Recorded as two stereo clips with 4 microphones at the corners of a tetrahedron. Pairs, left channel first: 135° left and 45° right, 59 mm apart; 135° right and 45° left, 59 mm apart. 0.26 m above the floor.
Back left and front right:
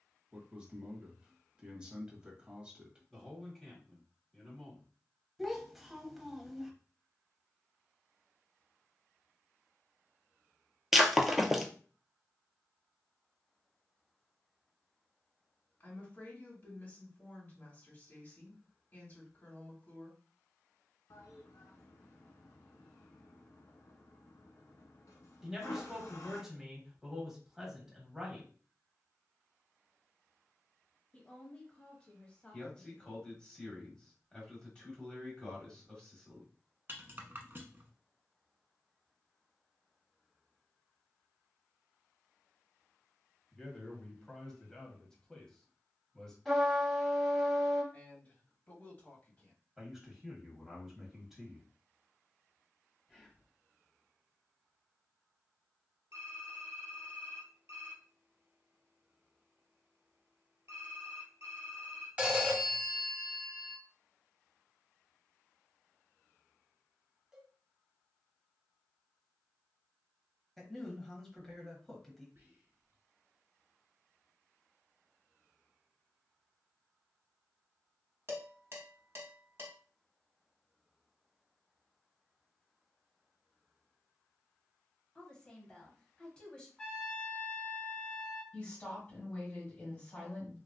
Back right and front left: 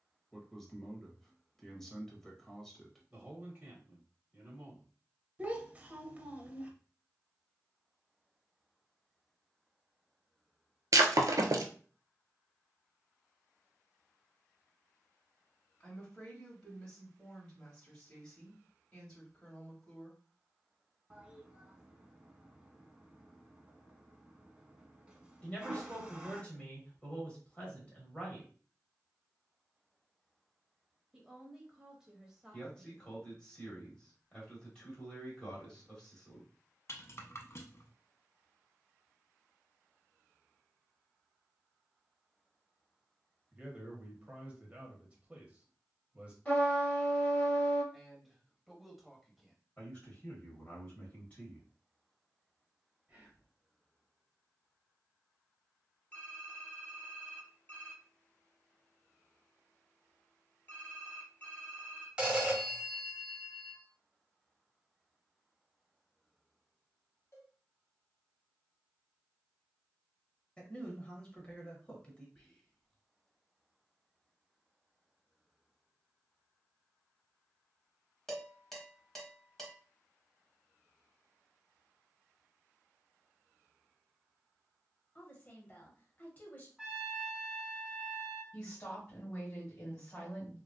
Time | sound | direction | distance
0.3 | a man speaking | 65° right | 0.9 m
3.1 | a man speaking | 55° left | 1.1 m
5.4 | a child speaking | 35° left | 0.6 m
10.9 | breaking glass | 40° left | 0.5 m
15.8 | a woman speaking | 155° left | 1.2 m
21.1 | a toilet flushing | 115° left | 0.7 m
25.4 | a man speaking | 115° right | 1.4 m
31.1 | a woman speaking | 110° left | 0.9 m
32.5 | a man speaking | 170° left | 1.5 m
36.9 | a rattle | 95° right | 0.5 m
43.5 | a man speaking | 70° left | 0.9 m
46.5 | a trumpet | 140° right | 1.0 m
47.9 | a man speaking | 135° left | 1.1 m
49.8 | a man speaking | 115° right | 1.1 m
53.1 | whispering | 30° left | 1.4 m
56.1 | typing on a keyboard | 80° right | 1.1 m
62.2 | a phone ringing | 5° right | 1.1 m
67.3 | a cowbell | 120° right | 0.8 m
70.6 | a man speaking | 155° right | 0.9 m
72.3 | whispering | 60° right | 1.4 m
78.3 | dishes clattering | 55° right | 1.0 m
85.2 | a woman speaking | 165° right | 1.0 m
86.8 | a trumpet | 100° left | 1.3 m
88.5 | a woman speaking | straight behind | 1.7 m